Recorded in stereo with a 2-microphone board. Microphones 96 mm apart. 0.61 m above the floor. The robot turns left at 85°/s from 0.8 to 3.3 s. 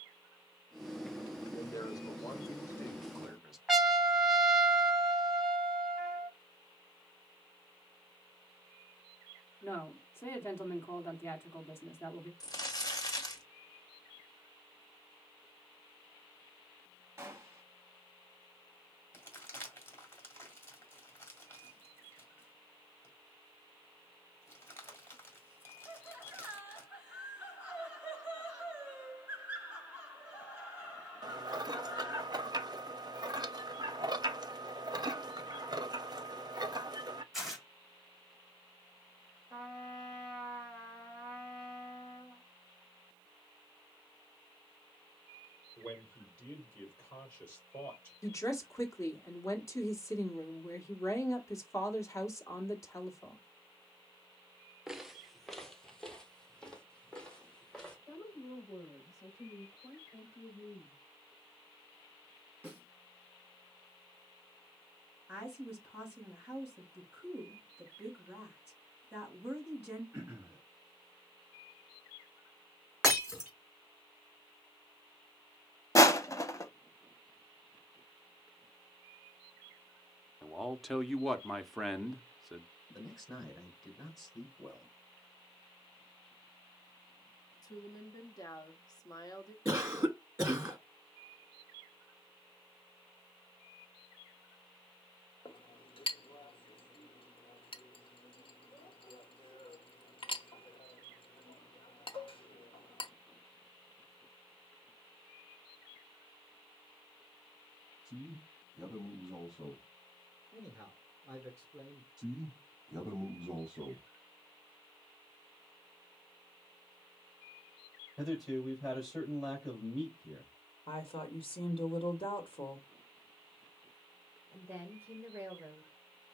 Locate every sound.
1.5 s a man speaking: 145° left, 1.1 m; by 3.6 s 5° right, 1.1 m
3.7 s a trumpet: centre (ahead or behind), 1.1 m
9.6 s a woman speaking: 25° left (ahead or behind), 1.5 m
12.4 s crumpling: 40° left (ahead or behind), 1.4 m
17.2 s a gunshot: 25° right (ahead or behind), 0.9 m
19.1 s crumpling: 25° left (ahead or behind), 1.8 m
25.9 s laughter: 10° right (ahead or behind), 3.5 m
31.2 s dishes clattering: 45° right (ahead or behind), 0.5 m
37.3 s tearing paper: centre (ahead or behind), 2.5 m
39.5 s a trumpet: 5° left (ahead or behind), 4 m
45.8 s a man speaking: 15° left (ahead or behind), 2 m
48.2 s a woman speaking: 30° left (ahead or behind), 1.4 m
54.9 s footsteps: 5° right (ahead or behind), 0.6 m; by 58.0 s 10° left (ahead or behind), 2.5 m
58.1 s a woman speaking: centre (ahead or behind), 2.5 m
62.6 s a snare drum: 15° right (ahead or behind), 3 m
65.3 s a woman speaking: 10° right (ahead or behind), 4 m
70.1 s throat clearing: 15° right (ahead or behind), 2 m
73.0 s breaking glass: 10° right (ahead or behind), 4 m
76.0 s crushing: 35° left (ahead or behind), 0.5 m
80.4 s a man speaking: centre (ahead or behind), 0.7 m
82.9 s a man speaking: centre (ahead or behind), 2.5 m
87.6 s a woman speaking: 40° left (ahead or behind), 0.9 m
89.7 s a cough: 25° right (ahead or behind), 1.1 m
95.5 s a clink: 65° left (ahead or behind), 0.9 m
102.2 s a cowbell: 10° left (ahead or behind), 1.9 m
108.0 s a man speaking: 5° right (ahead or behind), 2 m
110.5 s a man speaking: 20° right (ahead or behind), 2 m
112.2 s a man speaking: 10° right (ahead or behind), 1.8 m
118.2 s a man speaking: centre (ahead or behind), 2 m
120.9 s a woman speaking: 60° left (ahead or behind), 1.1 m
124.5 s a woman speaking: 20° right (ahead or behind), 2 m